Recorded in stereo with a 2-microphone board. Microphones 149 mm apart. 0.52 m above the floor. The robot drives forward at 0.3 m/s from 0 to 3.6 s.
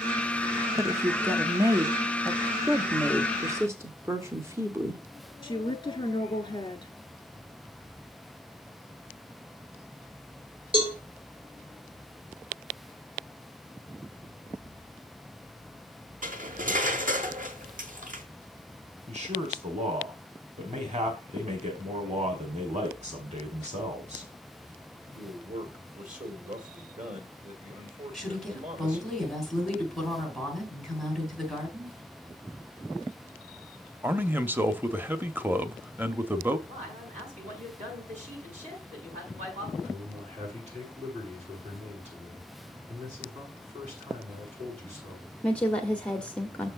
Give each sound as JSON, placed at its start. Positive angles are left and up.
{"t": 0.8, "sound": "a woman speaking", "side_deg": -20, "distance_m": 1.0}
{"t": 5.4, "sound": "a woman speaking", "side_deg": 25, "distance_m": 1.3}
{"t": 10.7, "sound": "a cowbell", "side_deg": -40, "distance_m": 1.7}
{"t": 16.2, "sound": "cutlery clinking", "side_deg": -65, "distance_m": 1.1}
{"t": 19.1, "sound": "a man speaking", "side_deg": -50, "distance_m": 1.6}
{"t": 25.1, "sound": "a man speaking", "side_deg": -65, "distance_m": 2.0}
{"t": 28.1, "sound": "a woman speaking", "side_deg": 0, "distance_m": 3.5}
{"t": 34.0, "sound": "a man speaking", "side_deg": -15, "distance_m": 0.7}
{"t": 36.7, "sound": "a man speaking", "side_deg": -50, "distance_m": 6.0}
{"t": 39.8, "sound": "a man speaking", "side_deg": -45, "distance_m": 6.0}
{"t": 45.4, "sound": "a woman speaking", "side_deg": 10, "distance_m": 1.0}